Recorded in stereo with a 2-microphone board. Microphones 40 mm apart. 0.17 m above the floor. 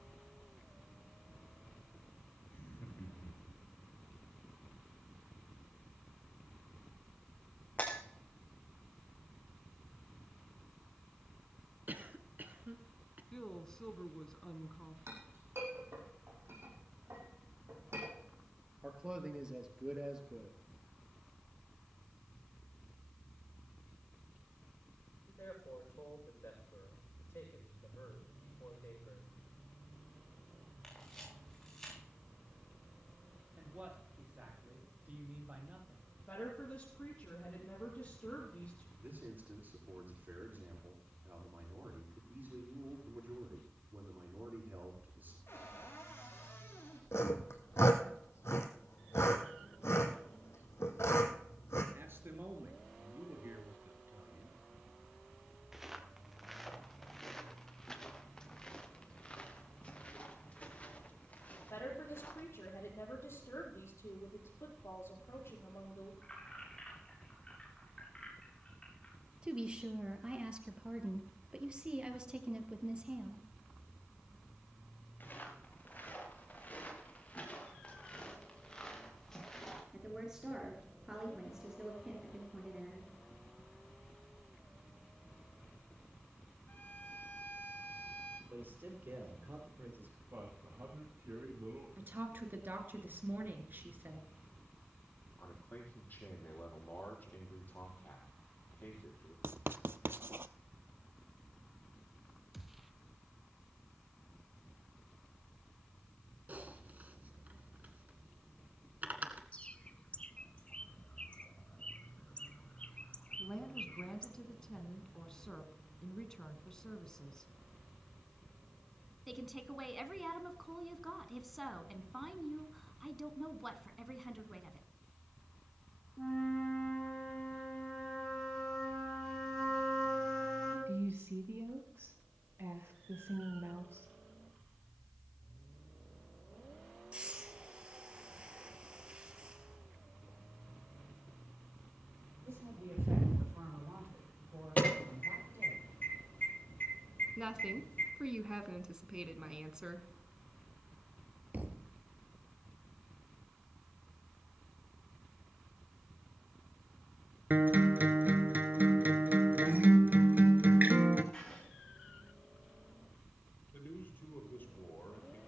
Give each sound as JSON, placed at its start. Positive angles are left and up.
{"t": 2.5, "sound": "laughter", "side_deg": 55, "distance_m": 3.0}
{"t": 7.8, "sound": "breaking glass", "side_deg": 35, "distance_m": 3.5}
{"t": 11.9, "sound": "a cough", "side_deg": -45, "distance_m": 1.6}
{"t": 13.3, "sound": "a woman speaking", "side_deg": 15, "distance_m": 1.3}
{"t": 15.1, "sound": "a clink", "side_deg": -70, "distance_m": 6.0}
{"t": 18.8, "sound": "a man speaking", "side_deg": -20, "distance_m": 3.5}
{"t": 25.3, "sound": "a man speaking", "side_deg": 65, "distance_m": 8.0}
{"t": 30.8, "sound": "a camera shutter", "side_deg": 10, "distance_m": 8.0}
{"t": 33.6, "sound": "a man speaking", "side_deg": -35, "distance_m": 5.0}
{"t": 36.3, "sound": "a woman speaking", "side_deg": 30, "distance_m": 5.0}
{"t": 39.0, "sound": "a man speaking", "side_deg": -45, "distance_m": 7.0}
{"t": 45.5, "sound": "a cupboard door", "side_deg": 70, "distance_m": 7.0}
{"t": 47.1, "sound": "sawing", "side_deg": 80, "distance_m": 2.0}
{"t": 51.9, "sound": "a man speaking", "side_deg": -60, "distance_m": 3.5}
{"t": 55.7, "sound": "footsteps", "side_deg": -10, "distance_m": 2.5}
{"t": 61.7, "sound": "a woman speaking", "side_deg": 75, "distance_m": 5.5}
{"t": 66.2, "sound": "keys jangling", "side_deg": 20, "distance_m": 7.5}
{"t": 69.4, "sound": "a woman speaking", "side_deg": -25, "distance_m": 3.0}
{"t": 75.2, "sound": "footsteps", "side_deg": 45, "distance_m": 8.5}
{"t": 79.9, "sound": "a woman speaking", "side_deg": -10, "distance_m": 3.5}
{"t": 86.7, "sound": "a violin", "side_deg": 45, "distance_m": 1.9}
{"t": 88.5, "sound": "a man speaking", "side_deg": -50, "distance_m": 4.5}
{"t": 90.3, "sound": "a man speaking", "side_deg": -65, "distance_m": 6.5}
{"t": 92.0, "sound": "a woman speaking", "side_deg": -50, "distance_m": 3.0}
{"t": 95.4, "sound": "a man speaking", "side_deg": 40, "distance_m": 5.0}
{"t": 99.4, "sound": "writing", "side_deg": -60, "distance_m": 0.6}
{"t": 102.5, "sound": "a gunshot", "side_deg": -5, "distance_m": 1.0}
{"t": 106.5, "sound": "typing on a keyboard", "side_deg": -40, "distance_m": 1.6}
{"t": 109.5, "sound": "a bird", "side_deg": 30, "distance_m": 0.8}
{"t": 113.4, "sound": "a woman speaking", "side_deg": 15, "distance_m": 1.7}
{"t": 119.3, "sound": "a woman speaking", "side_deg": 0, "distance_m": 1.3}
{"t": 126.2, "sound": "a flute", "side_deg": 10, "distance_m": 4.5}
{"t": 130.9, "sound": "a woman speaking", "side_deg": -65, "distance_m": 3.0}
{"t": 137.1, "sound": "breathing", "side_deg": -25, "distance_m": 1.2}
{"t": 142.4, "sound": "a woman speaking", "side_deg": -75, "distance_m": 7.0}
{"t": 144.8, "sound": "an alarm", "side_deg": 40, "distance_m": 4.5}
{"t": 147.4, "sound": "a woman speaking", "side_deg": -15, "distance_m": 1.3}
{"t": 151.5, "sound": "a thud", "side_deg": -40, "distance_m": 1.1}
{"t": 157.5, "sound": "a guitar", "side_deg": -45, "distance_m": 1.1}
{"t": 161.3, "sound": "writing", "side_deg": 20, "distance_m": 6.0}
{"t": 163.7, "sound": "a man speaking", "side_deg": 45, "distance_m": 5.0}